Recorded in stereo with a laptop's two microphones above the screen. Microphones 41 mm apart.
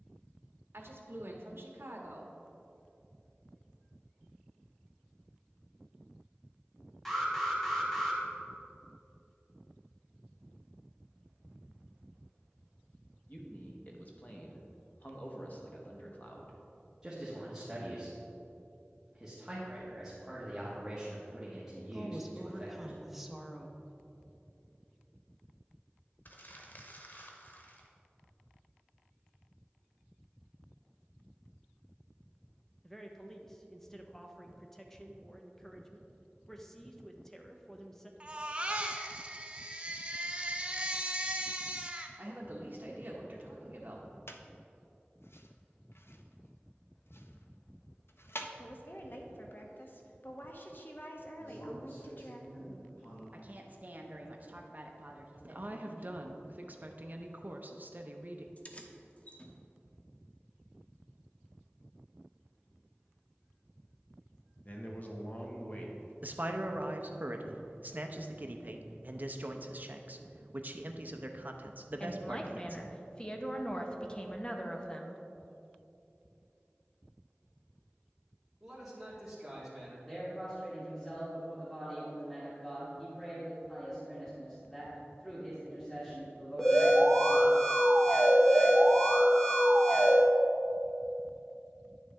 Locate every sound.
0.7 s a woman speaking: 60° right (ahead or behind), 1.2 m
7.0 s an alarm: 5° left (ahead or behind), 1.7 m
13.3 s a man speaking: 40° left (ahead or behind), 1.0 m
17.0 s a man speaking: 15° right (ahead or behind), 1.4 m
21.9 s a woman speaking: 5° right (ahead or behind), 0.6 m
26.2 s crumpling: 45° left (ahead or behind), 0.8 m
32.8 s a man speaking: 5° left (ahead or behind), 0.8 m
38.2 s a baby crying: 25° right (ahead or behind), 0.8 m
42.2 s a man speaking: 45° right (ahead or behind), 1.2 m
44.3 s a squeak: 65° left (ahead or behind), 0.5 m
48.6 s a woman speaking: 50° left (ahead or behind), 0.8 m
51.4 s a man speaking: 65° left (ahead or behind), 1.5 m
53.3 s a woman speaking: 40° right (ahead or behind), 0.7 m
55.4 s a woman speaking: 45° right (ahead or behind), 0.6 m
58.6 s keys jangling: 30° left (ahead or behind), 0.8 m
64.6 s a man speaking: 35° left (ahead or behind), 1.1 m
66.2 s a man speaking: 45° right (ahead or behind), 0.7 m
72.0 s a woman speaking: 20° left (ahead or behind), 0.9 m
78.6 s a man speaking: 5° right (ahead or behind), 2.5 m
80.0 s a man speaking: 10° left (ahead or behind), 1.2 m
86.6 s an alarm: centre (ahead or behind), 1.5 m